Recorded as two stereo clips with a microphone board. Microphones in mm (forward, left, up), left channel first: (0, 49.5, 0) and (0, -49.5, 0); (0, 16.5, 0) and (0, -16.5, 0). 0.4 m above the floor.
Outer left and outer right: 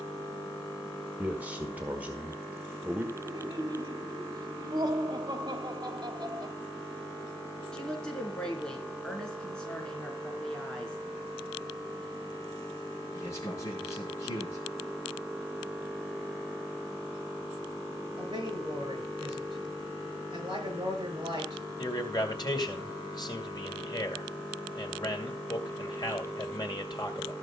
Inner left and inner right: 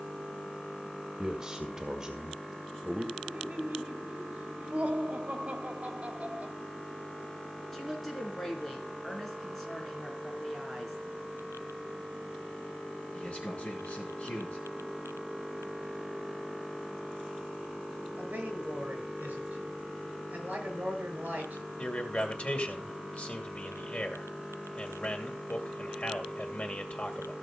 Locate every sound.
1.2 s a man speaking: 15° right (ahead or behind), 1.3 m
3.1 s laughter: 40° right (ahead or behind), 2 m
7.7 s a woman speaking: 10° left (ahead or behind), 4 m
13.1 s a man speaking: 30° left (ahead or behind), 4.5 m
18.2 s a man speaking: 50° right (ahead or behind), 7 m
21.8 s a man speaking: 45° left (ahead or behind), 2.5 m